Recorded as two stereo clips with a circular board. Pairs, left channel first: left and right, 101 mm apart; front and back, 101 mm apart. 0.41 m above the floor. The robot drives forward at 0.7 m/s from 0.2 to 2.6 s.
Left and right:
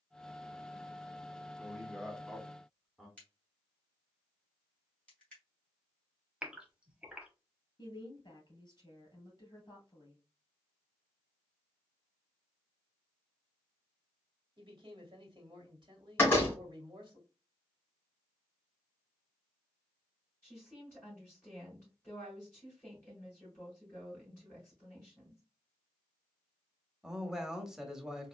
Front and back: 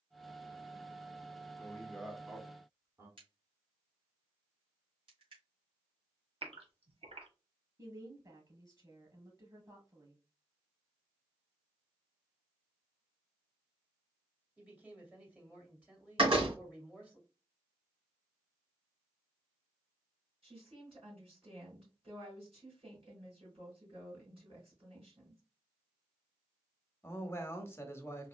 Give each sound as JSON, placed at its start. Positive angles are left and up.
{"t": 1.6, "sound": "a man speaking", "azimuth_deg": 10, "distance_m": 0.8}
{"t": 3.2, "sound": "a crack", "azimuth_deg": 165, "distance_m": 2.0}
{"t": 6.4, "sound": "a gasp", "azimuth_deg": -170, "distance_m": 1.0}
{"t": 7.8, "sound": "a woman speaking", "azimuth_deg": 130, "distance_m": 2.5}
{"t": 14.6, "sound": "a man speaking", "azimuth_deg": -110, "distance_m": 1.8}
{"t": 16.2, "sound": "a door slam", "azimuth_deg": 155, "distance_m": 2.5}
{"t": 20.4, "sound": "a woman speaking", "azimuth_deg": 165, "distance_m": 3.0}
{"t": 27.0, "sound": "a man speaking", "azimuth_deg": -10, "distance_m": 0.8}